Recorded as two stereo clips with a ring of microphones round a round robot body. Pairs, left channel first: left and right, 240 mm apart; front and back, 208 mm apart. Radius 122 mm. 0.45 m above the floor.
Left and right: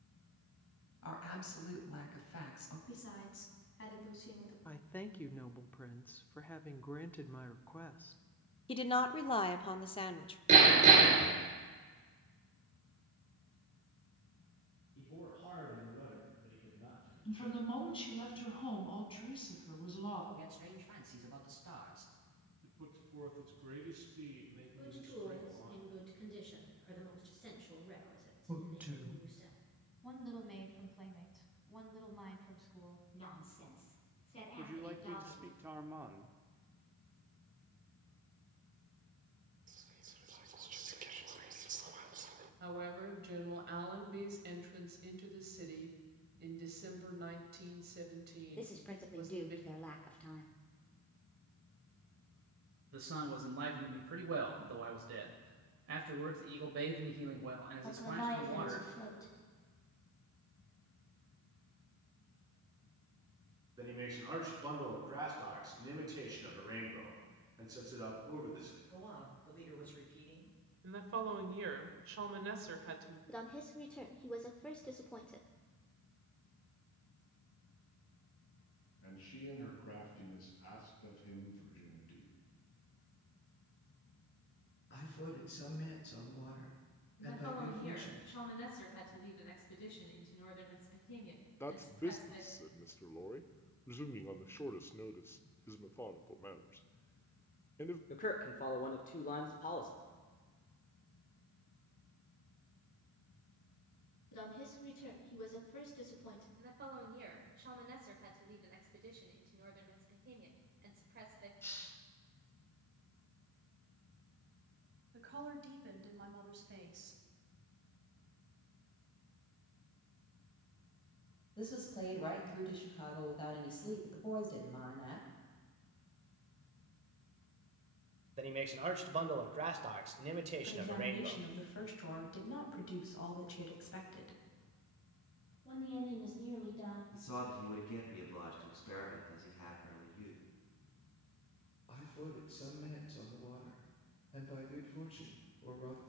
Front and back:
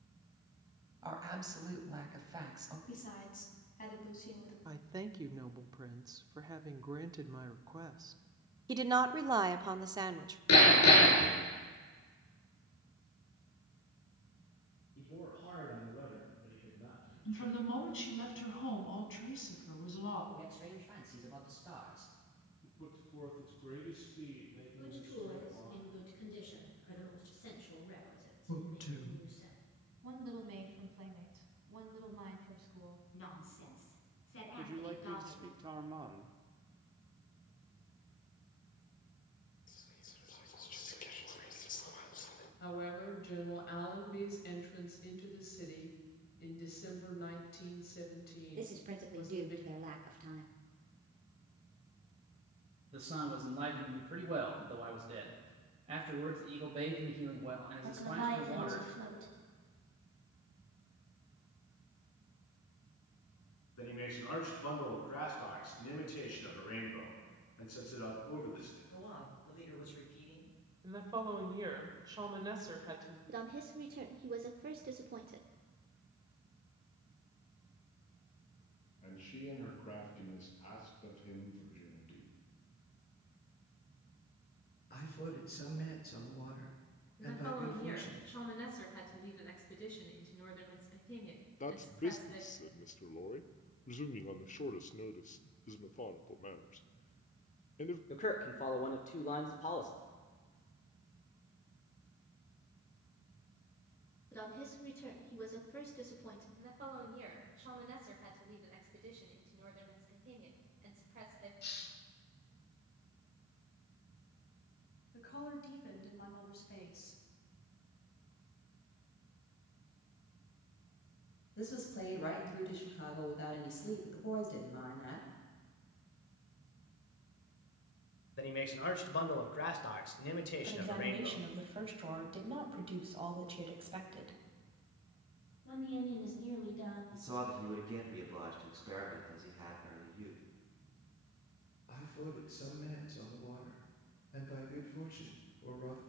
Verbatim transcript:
or absolute lack of facts. Besides, added Luciana, I thank you, noble prince, for having granted my request. He did not rely upon the sandwich. He fought hard in the weather, but he could not turn And from the moment she left her home, all trace of her was lost. He had strange fancies about the stars. He put forth its greatest speed, making good tools in good condition are the most essential requisites Book in two. Making Lucette. One little maid from Playmate, one little mind from school. Nonsense, said Would you like me to speak to Armand? However, General Allenby's entrance into the city in December nineteen seventeen. This is principally due to their lack of time. The sun was enlivening me pretty well, though I was dead. Afterwards, the eagle bathed in the healing oil, and as it sprang from the water... afloat. Then he makes an arched bundle of grass stalks in imitation of a rainbow and sets it up over the city. Go on, the leader was repeating. In the following year, Shalmaneser had to... But on his return, he was at first disappointed. And she in her craftiness asked of him virginity. I floated some minutes on the water. In the following year, Shalmaneser had to lead an expedition into northern Mesopotamia. That's business, said Mister Lorry, resuming on the shortest notice his methodical manners. And if the Kirk can follow one of two lines of policy. But on his return, he was at first disappointed. In the following year, Shalmaneser had to lead an expedition into northern Mesopotamia and suppress the... The color deepened in my mother's face. This was played right through to Chicago without any sleep, but the boys didn't mind that. Then he makes an arched bundle of grass stalks in imitation of a rainbow. Examination of the first drawer did not produce all that she had expected. When the ending was nearly done, he saw that he would again be obliged to experiment as he had in early youth. I floated some minutes on the water, and by good fortune, or rough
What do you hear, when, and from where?
1.0 s a woman speaking: 110° left, 3.5 m
2.9 s a woman speaking: 50° left, 4 m
4.7 s a woman speaking: 155° left, 0.7 m
8.7 s a woman speaking: 130° left, 0.8 m
10.5 s hammering: 25° right, 5.5 m
14.9 s a man speaking: 45° left, 7.5 m
17.2 s a woman speaking: 20° left, 3 m
20.3 s a man speaking: 95° right, 3 m
22.6 s a man speaking: 70° right, 3.5 m
24.8 s a woman speaking: straight ahead, 7 m
28.5 s a man speaking: 5° right, 2.5 m
30.0 s a woman speaking: straight behind, 3.5 m
33.1 s a woman speaking: 25° left, 5 m
34.6 s a man speaking: 155° right, 1.0 m
39.7 s whispering: 40° right, 1.1 m
42.6 s a woman speaking: 45° right, 3 m
48.6 s a woman speaking: 170° left, 1.2 m
52.9 s a man speaking: 120° right, 1.7 m
57.8 s a woman speaking: 165° left, 3.5 m
63.8 s a man speaking: 15° right, 6 m
68.9 s a man speaking: 5° left, 7.5 m
70.8 s a woman speaking: 110° right, 2 m
73.3 s a woman speaking: 175° left, 1.0 m
79.0 s a man speaking: 55° left, 8.5 m
84.9 s a man speaking: 40° left, 7.5 m
87.2 s a woman speaking: 75° left, 6 m
91.6 s a man speaking: 15° left, 0.9 m
98.1 s a man speaking: 45° left, 1.1 m
104.3 s a woman speaking: 80° left, 6 m
106.6 s a woman speaking: 130° right, 2 m
111.6 s a hiss: 15° left, 1.4 m
115.1 s a woman speaking: 50° right, 2.5 m
121.6 s a woman speaking: 20° left, 3 m
128.4 s a man speaking: 30° right, 1.5 m
130.6 s a woman speaking: 120° left, 3 m
135.7 s a woman speaking: 20° left, 9 m
137.1 s a man speaking: 105° left, 4 m
141.9 s a man speaking: 30° left, 2.5 m